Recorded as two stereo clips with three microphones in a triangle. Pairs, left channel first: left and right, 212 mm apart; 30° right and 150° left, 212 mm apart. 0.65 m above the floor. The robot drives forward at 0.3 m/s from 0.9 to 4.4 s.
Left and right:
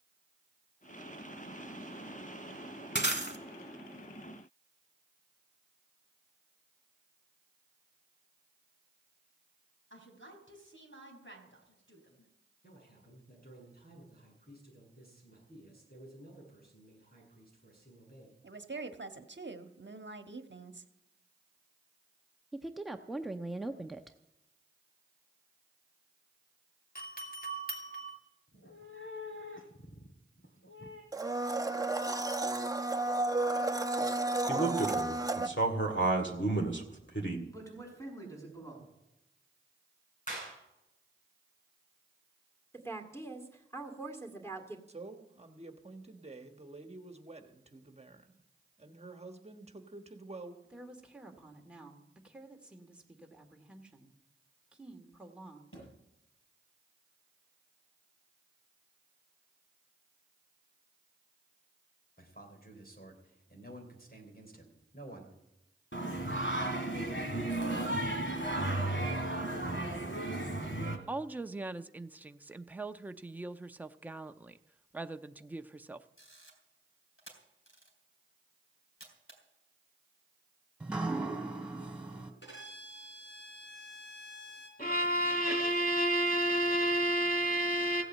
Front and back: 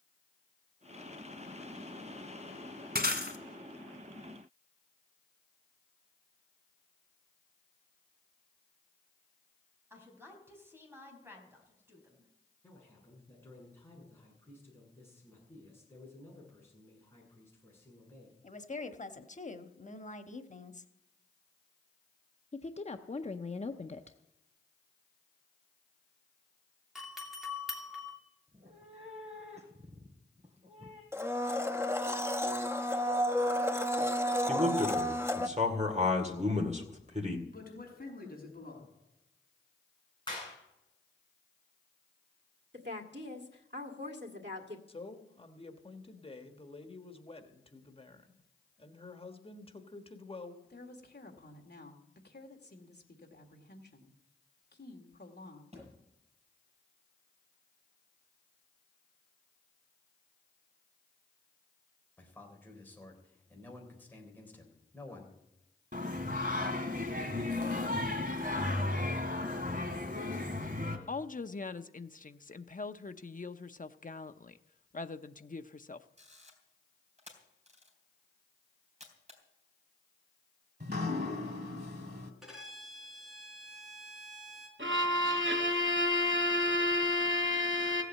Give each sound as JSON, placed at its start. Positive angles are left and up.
{"t": 3.0, "sound": "breaking glass", "azimuth_deg": 115, "distance_m": 1.3}
{"t": 9.9, "sound": "a woman speaking", "azimuth_deg": 70, "distance_m": 4.0}
{"t": 12.6, "sound": "a man speaking", "azimuth_deg": 50, "distance_m": 8.0}
{"t": 18.4, "sound": "a woman speaking", "azimuth_deg": -80, "distance_m": 1.1}
{"t": 22.5, "sound": "a woman speaking", "azimuth_deg": 0, "distance_m": 0.6}
{"t": 26.9, "sound": "a doorbell", "azimuth_deg": 60, "distance_m": 2.5}
{"t": 28.5, "sound": "a cat meowing", "azimuth_deg": 95, "distance_m": 3.0}
{"t": 31.1, "sound": "a blender", "azimuth_deg": -145, "distance_m": 0.7}
{"t": 34.5, "sound": "a man speaking", "azimuth_deg": 100, "distance_m": 2.0}
{"t": 37.5, "sound": "a man speaking", "azimuth_deg": 15, "distance_m": 6.0}
{"t": 40.3, "sound": "a clap", "azimuth_deg": 40, "distance_m": 6.5}
{"t": 42.7, "sound": "a woman speaking", "azimuth_deg": 165, "distance_m": 2.0}
{"t": 44.9, "sound": "a man speaking", "azimuth_deg": -65, "distance_m": 1.4}
{"t": 50.6, "sound": "a woman speaking", "azimuth_deg": -5, "distance_m": 2.0}
{"t": 55.7, "sound": "a thud", "azimuth_deg": 90, "distance_m": 7.5}
{"t": 62.2, "sound": "a man speaking", "azimuth_deg": 50, "distance_m": 3.5}
{"t": 65.9, "sound": "singing", "azimuth_deg": 105, "distance_m": 1.7}
{"t": 71.1, "sound": "a woman speaking", "azimuth_deg": -10, "distance_m": 0.7}
{"t": 76.2, "sound": "a camera shutter", "azimuth_deg": 95, "distance_m": 3.0}
{"t": 80.8, "sound": "dripping", "azimuth_deg": -175, "distance_m": 1.9}
{"t": 82.4, "sound": "a violin", "azimuth_deg": 60, "distance_m": 4.0}
{"t": 84.8, "sound": "a violin", "azimuth_deg": 130, "distance_m": 2.0}